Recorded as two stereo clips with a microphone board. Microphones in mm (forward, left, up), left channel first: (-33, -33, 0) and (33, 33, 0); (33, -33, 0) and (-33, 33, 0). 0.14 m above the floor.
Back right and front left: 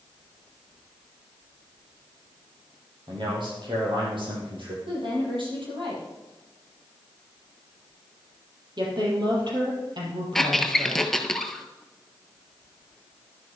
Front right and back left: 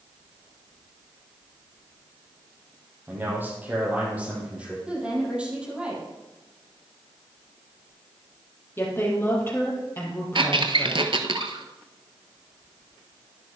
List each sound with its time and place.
3.1 s a man speaking: 70° left, 5 m; by 4.8 s 60° left, 5 m
4.9 s a woman speaking: 60° left, 5 m
8.8 s a woman speaking: 15° left, 4.5 m
10.3 s a squeak: 140° left, 1.0 m